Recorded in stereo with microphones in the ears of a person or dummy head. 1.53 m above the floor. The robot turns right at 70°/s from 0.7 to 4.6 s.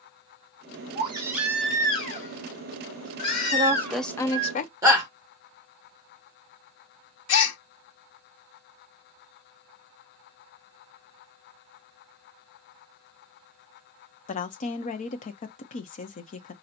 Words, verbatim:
Cut off this unexpected. Ah! But I'll stand ready to pick up the pieces if you cut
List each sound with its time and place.
0.9 s a baby crying: 40° right, 2.5 m; by 4.5 s 150° right, 2.5 m
3.5 s a woman speaking: 35° right, 1.0 m; by 4.7 s 40° left, 1.0 m
4.8 s a shout: 15° right (ahead or behind), 1.8 m
7.3 s a gasp: 85° left, 1.1 m
14.3 s a woman speaking: 45° left (ahead or behind), 0.9 m